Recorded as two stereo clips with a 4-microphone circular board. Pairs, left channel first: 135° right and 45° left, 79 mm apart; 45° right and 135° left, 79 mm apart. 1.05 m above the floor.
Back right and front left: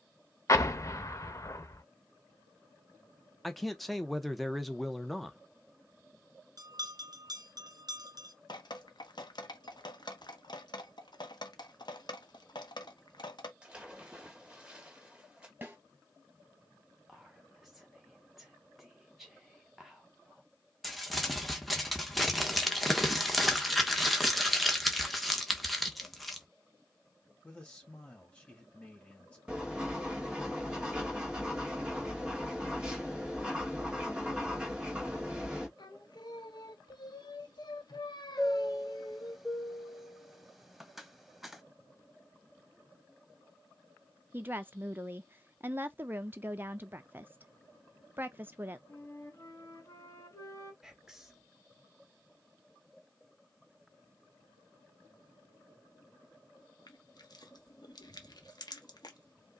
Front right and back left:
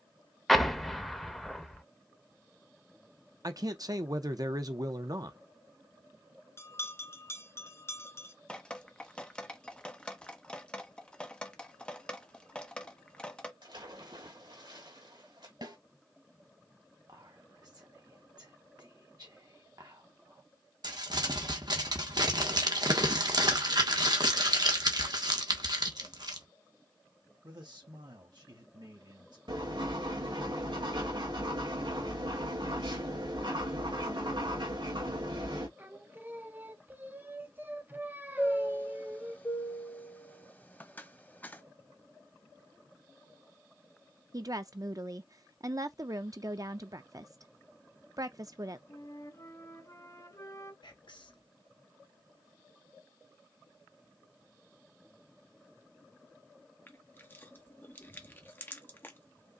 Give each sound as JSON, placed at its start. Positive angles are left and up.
{"t": 0.5, "sound": "an explosion", "azimuth_deg": -130, "distance_m": 0.9}
{"t": 3.4, "sound": "a man speaking", "azimuth_deg": 135, "distance_m": 0.9}
{"t": 6.6, "sound": "a bell", "azimuth_deg": 10, "distance_m": 0.6}
{"t": 8.5, "sound": "dripping", "azimuth_deg": -125, "distance_m": 0.9}
{"t": 13.6, "sound": "a splash", "azimuth_deg": 120, "distance_m": 2.5}
{"t": 15.6, "sound": "a snare drum", "azimuth_deg": 110, "distance_m": 3.0}
{"t": 17.1, "sound": "whispering", "azimuth_deg": 130, "distance_m": 1.2}
{"t": 20.8, "sound": "crumpling", "azimuth_deg": 135, "distance_m": 1.3}
{"t": 27.4, "sound": "a man speaking", "azimuth_deg": 150, "distance_m": 2.5}
{"t": 29.5, "sound": "writing", "azimuth_deg": 125, "distance_m": 2.5}
{"t": 35.8, "sound": "singing", "azimuth_deg": -160, "distance_m": 0.9}
{"t": 38.4, "sound": "a chime", "azimuth_deg": -40, "distance_m": 0.9}
{"t": 44.3, "sound": "a woman speaking", "azimuth_deg": 105, "distance_m": 0.5}
{"t": 48.9, "sound": "a flute", "azimuth_deg": -90, "distance_m": 1.8}
{"t": 50.8, "sound": "whispering", "azimuth_deg": -40, "distance_m": 2.0}
{"t": 56.9, "sound": "crushing", "azimuth_deg": -110, "distance_m": 1.1}